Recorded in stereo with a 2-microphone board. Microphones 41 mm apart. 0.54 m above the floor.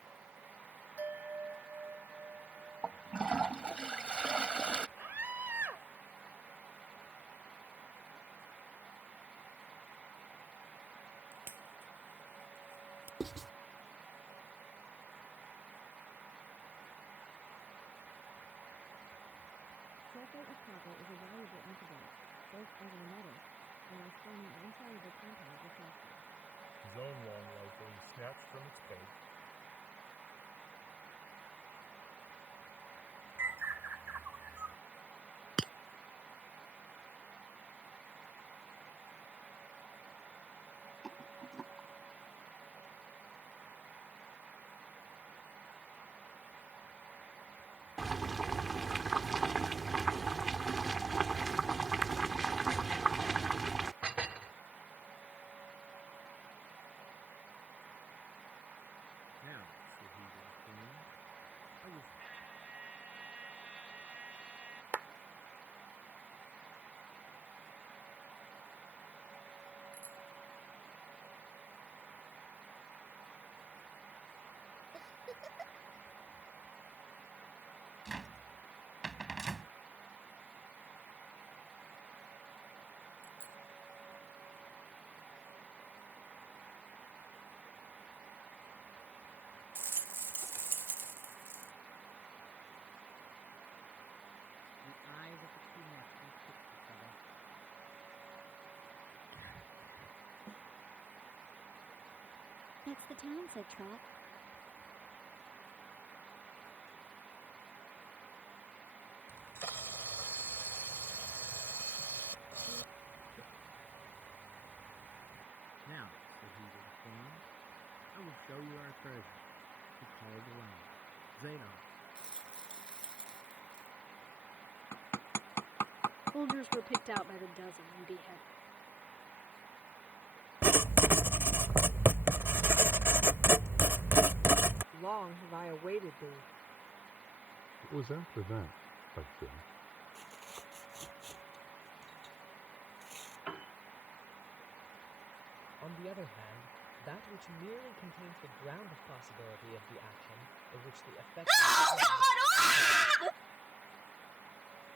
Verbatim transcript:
Sulfate of copper is a valuable antidote, both as an emetic and as forming an insoluble compound with phosphorus. His own long rifle he snatched from its peg. That's the town, said Trot. Now, said he to the queen, I will show you our treasure. He called aloud, Zanon. Soldiers were picked out by the dozen and beheaded. Long have I awaited thee. It was after that, I think. On the other hand, that which merely contains the grounded possibility of the action, of which the effect is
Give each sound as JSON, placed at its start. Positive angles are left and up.
{"t": 1.0, "sound": "a bell", "side_deg": -50}
{"t": 2.8, "sound": "a toilet flushing", "side_deg": -25}
{"t": 5.0, "sound": "a scream", "side_deg": -60}
{"t": 11.3, "sound": "a pop", "side_deg": -60}
{"t": 13.2, "sound": "writing", "side_deg": 10}
{"t": 20.1, "sound": "a woman speaking", "side_deg": 80}
{"t": 26.8, "sound": "a man speaking", "side_deg": 70}
{"t": 33.4, "sound": "a bird", "side_deg": -65}
{"t": 35.6, "sound": "breaking glass", "side_deg": 20}
{"t": 41.0, "sound": "a rattle", "side_deg": 0}
{"t": 48.0, "sound": "boiling", "side_deg": 0}
{"t": 54.0, "sound": "dishes clattering", "side_deg": -30}
{"t": 59.4, "sound": "a man speaking", "side_deg": -60}
{"t": 62.2, "sound": "a trumpet", "side_deg": -30}
{"t": 64.9, "sound": "a clap", "side_deg": -40}
{"t": 69.9, "sound": "a bicycle bell", "side_deg": 50}
{"t": 74.9, "sound": "a giggle", "side_deg": -10}
{"t": 78.0, "sound": "a cupboard door", "side_deg": 10}
{"t": 83.2, "sound": "a bicycle bell", "side_deg": 55}
{"t": 89.8, "sound": "a rattle", "side_deg": -65}
{"t": 94.8, "sound": "a man speaking", "side_deg": 35}
{"t": 99.1, "sound": "whispering", "side_deg": 55}
{"t": 100.5, "sound": "a snare drum", "side_deg": 40}
{"t": 102.8, "sound": "a woman speaking", "side_deg": -30}
{"t": 109.3, "sound": "a camera shutter", "side_deg": 60}
{"t": 115.9, "sound": "a man speaking", "side_deg": -45}
{"t": 122.2, "sound": "a rattle", "side_deg": -20}
{"t": 124.9, "sound": "hammering", "side_deg": 85}
{"t": 126.3, "sound": "a woman speaking", "side_deg": -25}
{"t": 130.6, "sound": "writing", "side_deg": -65}
{"t": 134.9, "sound": "a woman speaking", "side_deg": -35}
{"t": 137.8, "sound": "a man speaking", "side_deg": 30}
{"t": 140.2, "sound": "tearing paper", "side_deg": 0}
{"t": 143.5, "sound": "a piano", "side_deg": -30}
{"t": 145.8, "sound": "a man speaking", "side_deg": 15}
{"t": 151.5, "sound": "a scream", "side_deg": 0}